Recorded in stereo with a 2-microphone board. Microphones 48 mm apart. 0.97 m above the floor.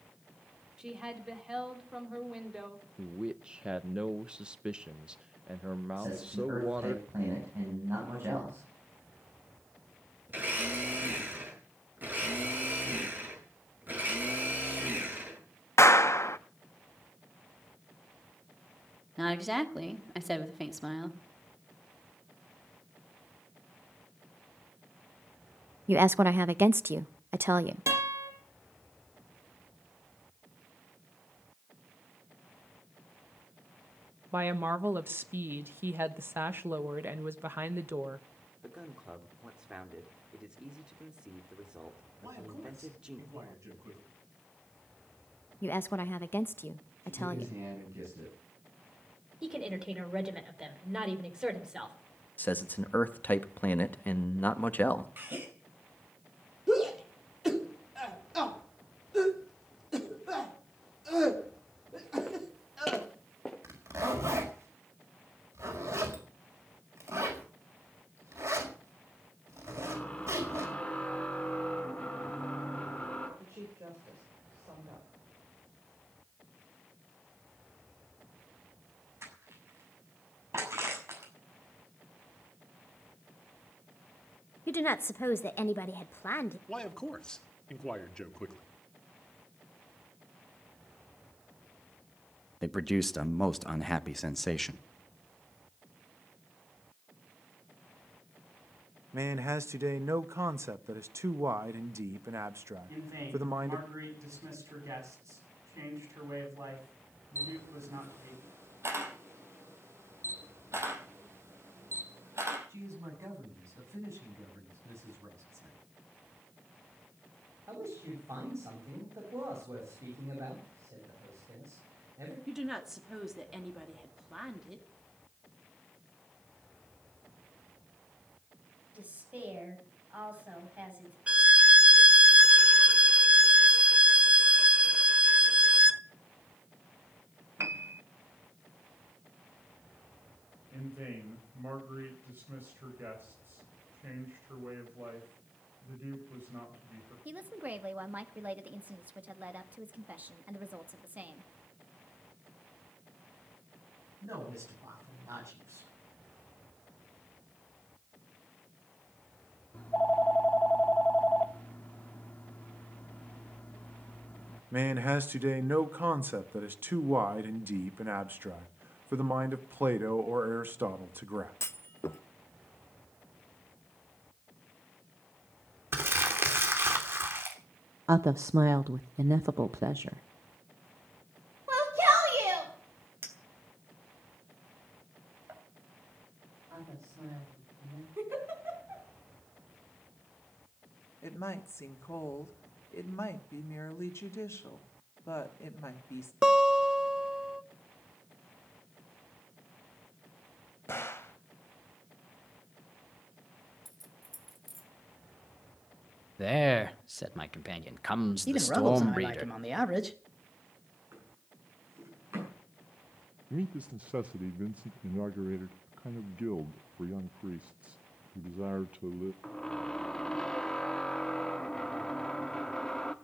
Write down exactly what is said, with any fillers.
she had beheld from her window the witch had no suspicions, and her mouth Says so watered planet and not much else. Not exactly, I said with a faint smile. You ask what I have against you, I tell you. By a marvel of speed, he had the sash lowered and was behind the door. The Gun Club, once founded, it is easy to conceive the result of an inventive genius. You ask what I have against you, I tell you. He can entertain a regiment of them and not even exert himself. Says it's an Earth-type planet and not much else. You do not suppose that anybody had planned it? Why, of course, inquired Joe quickly. They produced a most unhappy sensation. Man has today no concept that is too wide and deep and abstract In vain, for the mind Marguerite of... Marguerite dismissed her guests, changed her way of life. The Duke was not taken. She is my governess, a finishing governess, Missus Rasmussen. I wish you'd find something that was worth speaking about, said the hostess. Every you do not suppose that anybody had planned it? Despair also has its... In vain, Marguerite dismissed her guests, changed her way of life. The Duke was not to be heard. He listened gravely while Mike related the incidents which had led up to his confession and the results of the same. No, Mister Bartholomew. Man has today no concept that is too wide and deep and abstract for the mind of Plato or Aristotle to grasp. Otto smiled with ineffable pleasure. We'll kill you! Otto smiled with It might seem cold, it might be merely judicial, but it might be... There, said my companion, comes Even the storm breeder. Like him on the average. To meet this necessity, Vincent inaugurated a kind of guild for young priests who desired to live...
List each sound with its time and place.
0.8 s a woman speaking: 15° right (ahead or behind), 3 m
3.0 s a man speaking: 20° right (ahead or behind), 0.6 m
6.0 s a man speaking: 60° right (ahead or behind), 7 m
10.3 s a blender: 45° right (ahead or behind), 8.5 m
15.8 s a clap: 70° left (ahead or behind), 0.7 m
19.2 s a woman speaking: centre (ahead or behind), 1.7 m
25.9 s a woman speaking: 50° right (ahead or behind), 0.6 m
27.9 s a guitar: 80° right, 5.5 m
34.3 s a woman speaking: 45° right (ahead or behind), 1.1 m
38.6 s a man speaking: 20° right (ahead or behind), 2.5 m
42.2 s a man speaking: 85° right, 9 m
45.6 s a woman speaking: 50° left (ahead or behind), 0.7 m
47.0 s a man speaking: 85° right, 7.5 m
49.4 s a woman speaking: 15° right (ahead or behind), 3.5 m
52.4 s a man speaking: 40° left (ahead or behind), 1.1 m
55.2 s a gasp: 45° right (ahead or behind), 4.5 m
56.7 s a shout: 10° right (ahead or behind), 3.5 m
62.2 s footsteps: 5° right (ahead or behind), 3.5 m; by 63.5 s 5° left (ahead or behind), 4 m
63.6 s a zipper: 75° right (ahead or behind), 5 m
69.7 s a squeak: 25° left (ahead or behind), 5 m
73.4 s a woman speaking: 70° right (ahead or behind), 4.5 m
79.2 s crushing: 70° right (ahead or behind), 7.5 m
84.7 s a woman speaking: 55° left (ahead or behind), 1.1 m
86.7 s a man speaking: 20° left (ahead or behind), 1.6 m
92.6 s a man speaking: 5° left (ahead or behind), 0.6 m
99.1 s a man speaking: 65° right (ahead or behind), 0.8 m
102.9 s a man speaking: 85° right, 9.5 m
107.3 s a camera shutter: 65° right (ahead or behind), 5 m
112.7 s a man speaking: 80° right, 9 m
117.7 s a man speaking: 75° right (ahead or behind), 5.5 m
122.5 s a woman speaking: 10° right (ahead or behind), 2.0 m
128.9 s a woman speaking: 35° right (ahead or behind), 7.5 m
131.3 s a violin: 25° right (ahead or behind), 0.8 m
137.6 s a piano: 65° right (ahead or behind), 0.6 m
140.7 s a man speaking: 50° right (ahead or behind), 4.5 m
147.2 s a woman speaking: 35° right (ahead or behind), 1.6 m
154.2 s a man speaking: 80° right, 9.5 m
159.7 s a phone ringing: 30° left (ahead or behind), 1.0 m
164.7 s a man speaking: 45° right (ahead or behind), 1.3 m
171.6 s a clunk: 60° left (ahead or behind), 0.6 m
175.9 s crumpling: 55° right (ahead or behind), 3 m
178.1 s a woman speaking: 70° right (ahead or behind), 0.5 m
181.7 s a shout: 80° right, 3 m
183.2 s a clink: 55° right (ahead or behind), 3 m
186.7 s a woman speaking: 80° right, 7 m
188.2 s a giggle: 50° right (ahead or behind), 3.5 m
191.2 s a woman speaking: 70° left (ahead or behind), 1.9 m
196.4 s a guitar: 10° right (ahead or behind), 0.8 m
200.9 s a gunshot: 55° left (ahead or behind), 1.3 m
203.8 s keys jangling: centre (ahead or behind), 2 m
206.4 s a man speaking: centre (ahead or behind), 0.6 m
208.5 s a man speaking: 5° right (ahead or behind), 1.5 m
211.1 s a drawer: 65° right (ahead or behind), 7 m
213.5 s a man speaking: 25° right (ahead or behind), 0.6 m
219.4 s a squeak: 10° left (ahead or behind), 0.9 m